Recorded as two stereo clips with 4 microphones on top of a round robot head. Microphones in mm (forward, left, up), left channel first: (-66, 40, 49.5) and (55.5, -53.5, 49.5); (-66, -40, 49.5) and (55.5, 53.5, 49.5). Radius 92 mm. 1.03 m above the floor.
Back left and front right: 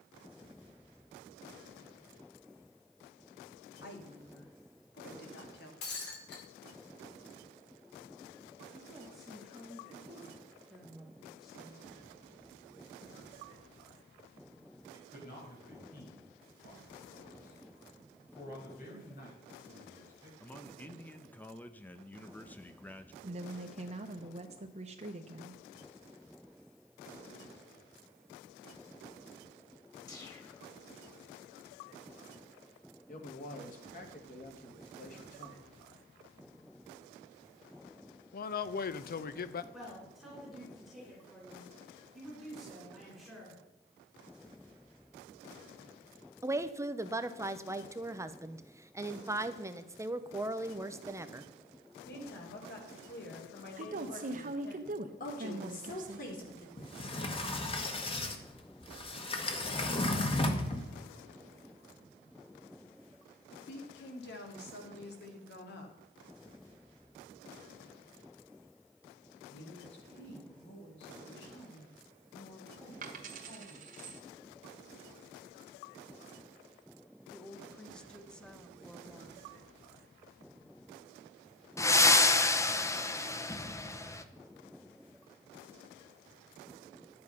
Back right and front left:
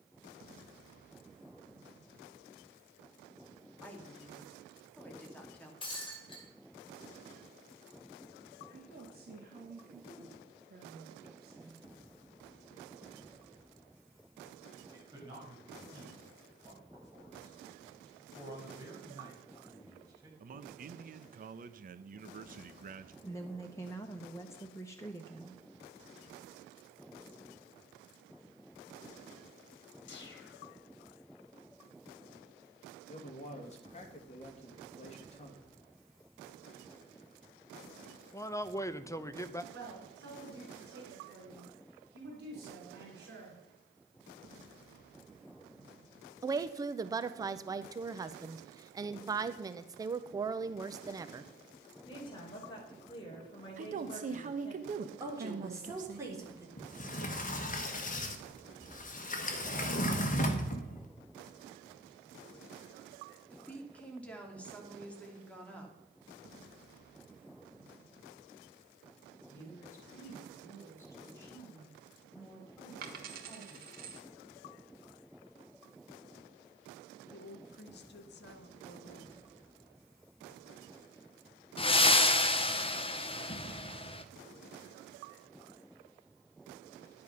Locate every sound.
3.8 s a woman speaking: 140° left, 2.5 m
5.8 s breaking glass: 160° left, 2.5 m
8.7 s a woman speaking: 50° left, 2 m
14.9 s a man speaking: 105° left, 6.5 m
20.4 s a man speaking: 65° left, 0.9 m
23.2 s a woman speaking: 75° right, 0.9 m
30.1 s a whoosh: 150° right, 1.9 m
33.1 s a man speaking: 175° left, 2 m
38.3 s a man speaking: 150° left, 0.7 m
39.7 s a man speaking: 50° left, 4 m
46.4 s a woman speaking: 10° left, 0.7 m
52.0 s a woman speaking: 155° left, 4 m
53.8 s a woman speaking: straight ahead, 0.8 m
55.2 s a woman speaking: 110° left, 4 m
56.8 s a sliding door: 170° right, 1.5 m
63.5 s a woman speaking: 135° left, 2.5 m
69.5 s a woman speaking: 145° left, 5 m
73.0 s a dropped coin: 5° left, 1.4 m
77.3 s a woman speaking: 135° right, 1.1 m
81.8 s breathing: 160° right, 0.9 m